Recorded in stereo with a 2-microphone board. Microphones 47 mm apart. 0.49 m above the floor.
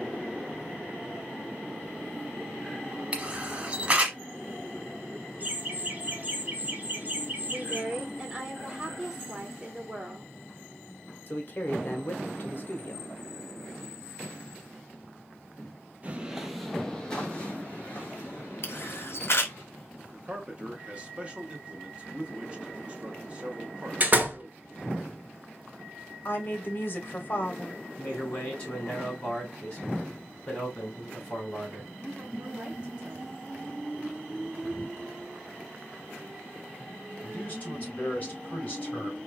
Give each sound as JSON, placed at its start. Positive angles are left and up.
{"t": 3.1, "sound": "a camera shutter", "side_deg": -25, "distance_m": 1.0}
{"t": 5.4, "sound": "laughter", "side_deg": -35, "distance_m": 1.0}
{"t": 7.5, "sound": "a woman speaking", "side_deg": -20, "distance_m": 1.3}
{"t": 11.3, "sound": "a man speaking", "side_deg": 45, "distance_m": 1.0}
{"t": 16.0, "sound": "footsteps", "side_deg": -30, "distance_m": 0.7}
{"t": 18.6, "sound": "a camera shutter", "side_deg": 55, "distance_m": 0.7}
{"t": 20.1, "sound": "a man speaking", "side_deg": -25, "distance_m": 0.9}
{"t": 24.0, "sound": "a door slam", "side_deg": -35, "distance_m": 1.0}
{"t": 26.2, "sound": "a woman speaking", "side_deg": 45, "distance_m": 0.9}
{"t": 28.0, "sound": "a man speaking", "side_deg": 30, "distance_m": 3.0}
{"t": 32.0, "sound": "a woman speaking", "side_deg": -20, "distance_m": 1.2}
{"t": 37.2, "sound": "a man speaking", "side_deg": 30, "distance_m": 3.0}